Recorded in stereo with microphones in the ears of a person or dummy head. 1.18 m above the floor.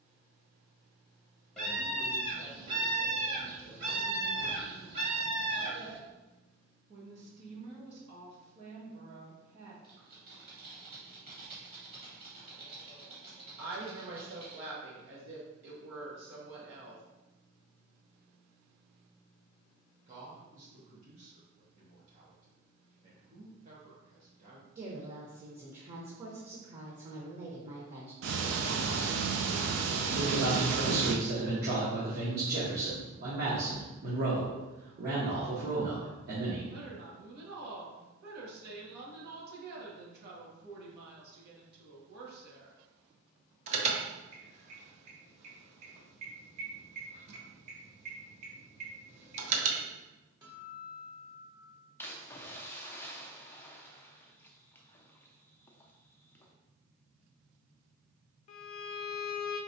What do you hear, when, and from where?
1.6 s a scream: 5° left (ahead or behind), 1.3 m; by 6.0 s 70° right (ahead or behind), 3 m
6.9 s a woman speaking: 65° right (ahead or behind), 1.6 m
9.8 s typing on a keyboard: 45° right (ahead or behind), 1.4 m
13.6 s a woman speaking: 60° right (ahead or behind), 0.8 m
20.1 s a man speaking: 45° right (ahead or behind), 1.1 m
24.8 s a woman speaking: 35° right (ahead or behind), 0.9 m
28.2 s ticking: 65° right (ahead or behind), 0.5 m
30.1 s a man speaking: 50° right (ahead or behind), 1.0 m
36.7 s a woman speaking: 60° right (ahead or behind), 1.5 m
43.7 s an alarm: 40° right (ahead or behind), 0.9 m
50.4 s a guitar: 20° right (ahead or behind), 0.9 m
52.0 s a splash: 15° left (ahead or behind), 0.5 m
58.5 s a violin: 40° left (ahead or behind), 0.5 m